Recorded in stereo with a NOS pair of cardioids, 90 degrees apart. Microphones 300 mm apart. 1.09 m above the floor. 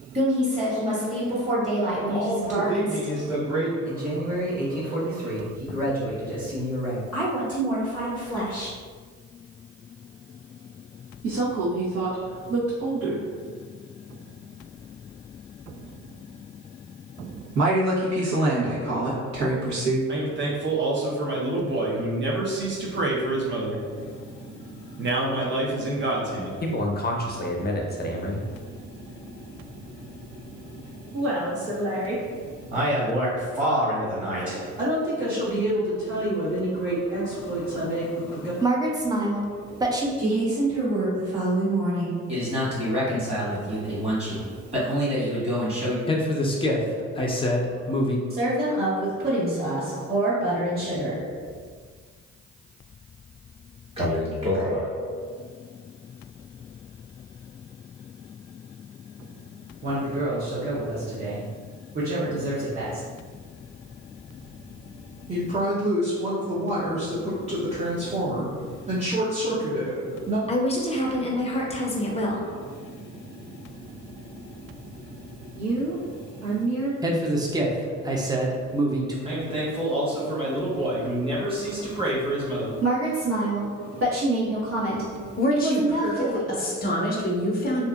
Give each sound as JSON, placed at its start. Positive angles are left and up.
{"t": 0.1, "sound": "a woman speaking", "azimuth_deg": -25, "distance_m": 1.6}
{"t": 2.1, "sound": "a man speaking", "azimuth_deg": -10, "distance_m": 1.2}
{"t": 3.9, "sound": "a man speaking", "azimuth_deg": -30, "distance_m": 1.3}
{"t": 7.1, "sound": "a woman speaking", "azimuth_deg": 5, "distance_m": 0.7}
{"t": 11.2, "sound": "a woman speaking", "azimuth_deg": -60, "distance_m": 1.0}
{"t": 17.6, "sound": "a woman speaking", "azimuth_deg": -70, "distance_m": 1.2}
{"t": 20.1, "sound": "a man speaking", "azimuth_deg": -40, "distance_m": 0.8}
{"t": 26.6, "sound": "a man speaking", "azimuth_deg": 30, "distance_m": 0.6}
{"t": 31.1, "sound": "a woman speaking", "azimuth_deg": -55, "distance_m": 1.3}
{"t": 32.7, "sound": "a man speaking", "azimuth_deg": -30, "distance_m": 1.8}
{"t": 34.8, "sound": "a woman speaking", "azimuth_deg": -35, "distance_m": 1.3}
{"t": 38.6, "sound": "a woman speaking", "azimuth_deg": -15, "distance_m": 0.6}
{"t": 40.2, "sound": "a woman speaking", "azimuth_deg": -55, "distance_m": 1.5}
{"t": 42.3, "sound": "a man speaking", "azimuth_deg": -20, "distance_m": 1.6}
{"t": 46.1, "sound": "a man speaking", "azimuth_deg": 20, "distance_m": 0.6}
{"t": 48.3, "sound": "a woman speaking", "azimuth_deg": -30, "distance_m": 1.7}
{"t": 54.0, "sound": "a man speaking", "azimuth_deg": -20, "distance_m": 1.5}
{"t": 59.8, "sound": "a man speaking", "azimuth_deg": -35, "distance_m": 0.8}
{"t": 65.3, "sound": "a woman speaking", "azimuth_deg": -20, "distance_m": 0.7}
{"t": 70.5, "sound": "a woman speaking", "azimuth_deg": 20, "distance_m": 0.7}
{"t": 75.6, "sound": "a woman speaking", "azimuth_deg": -60, "distance_m": 1.2}
{"t": 77.0, "sound": "a man speaking", "azimuth_deg": -15, "distance_m": 0.6}
{"t": 79.2, "sound": "a man speaking", "azimuth_deg": -20, "distance_m": 1.2}
{"t": 82.8, "sound": "a woman speaking", "azimuth_deg": -50, "distance_m": 1.2}
{"t": 85.4, "sound": "a woman speaking", "azimuth_deg": 30, "distance_m": 0.6}